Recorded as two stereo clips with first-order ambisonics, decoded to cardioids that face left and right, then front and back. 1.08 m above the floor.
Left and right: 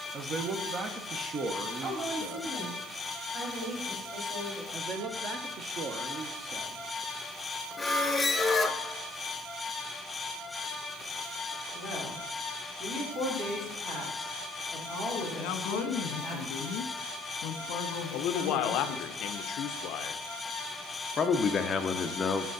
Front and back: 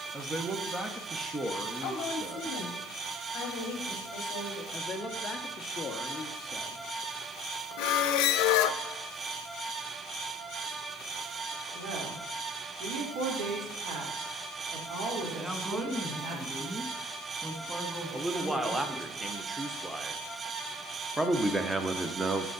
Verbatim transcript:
As they looked back at the shore, Luke said, As they looked back at the shore, Luke said, Well, three or four days passed, and all was now good and happy. A little while after came the true squire. Probably the hamlet is now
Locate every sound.
0.1 s a man speaking: 115° right, 0.8 m
1.8 s a woman speaking: 40° right, 2 m
4.7 s a man speaking: 60° right, 0.8 m
7.8 s a squeak: 10° left, 0.5 m
11.7 s a woman speaking: 165° right, 3 m
15.4 s a man speaking: 100° left, 1.1 m
18.1 s a man speaking: 105° left, 0.7 m
21.2 s a man speaking: 115° left, 0.6 m